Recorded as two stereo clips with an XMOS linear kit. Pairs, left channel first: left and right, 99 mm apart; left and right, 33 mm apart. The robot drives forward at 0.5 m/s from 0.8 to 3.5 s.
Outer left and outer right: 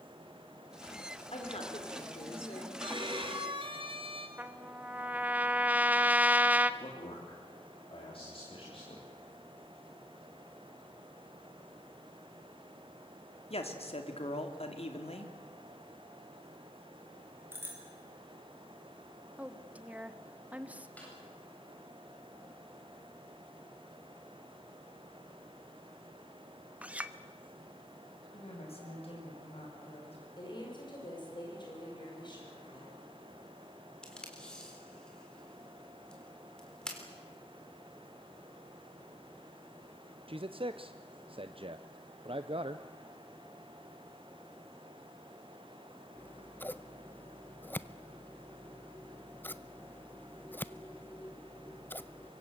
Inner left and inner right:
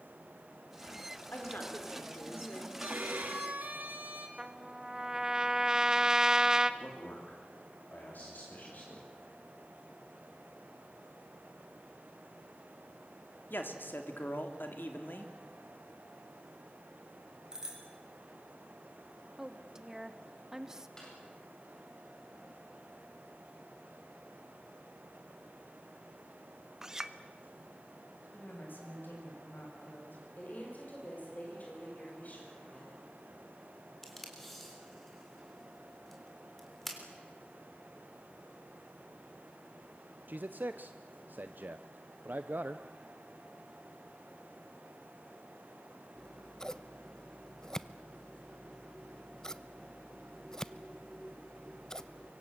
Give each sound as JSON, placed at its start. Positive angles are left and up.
{"t": 1.3, "sound": "a woman speaking", "side_deg": 75, "distance_m": 5.0}
{"t": 2.8, "sound": "a violin", "side_deg": -55, "distance_m": 3.5}
{"t": 4.4, "sound": "a trumpet", "side_deg": -15, "distance_m": 0.9}
{"t": 6.8, "sound": "a man speaking", "side_deg": 65, "distance_m": 3.5}
{"t": 13.5, "sound": "a man speaking", "side_deg": 85, "distance_m": 3.0}
{"t": 17.5, "sound": "a bicycle bell", "side_deg": -20, "distance_m": 5.5}
{"t": 19.4, "sound": "a woman speaking", "side_deg": -15, "distance_m": 1.5}
{"t": 21.0, "sound": "a snare drum", "side_deg": 15, "distance_m": 9.0}
{"t": 26.8, "sound": "a clink", "side_deg": -15, "distance_m": 1.0}
{"t": 28.3, "sound": "a woman speaking", "side_deg": 75, "distance_m": 7.5}
{"t": 30.4, "sound": "a woman speaking", "side_deg": 50, "distance_m": 7.0}
{"t": 34.0, "sound": "tape being pulled", "side_deg": 5, "distance_m": 4.0}
{"t": 40.3, "sound": "a man speaking", "side_deg": -65, "distance_m": 0.7}
{"t": 46.2, "sound": "scissors", "side_deg": 20, "distance_m": 0.6}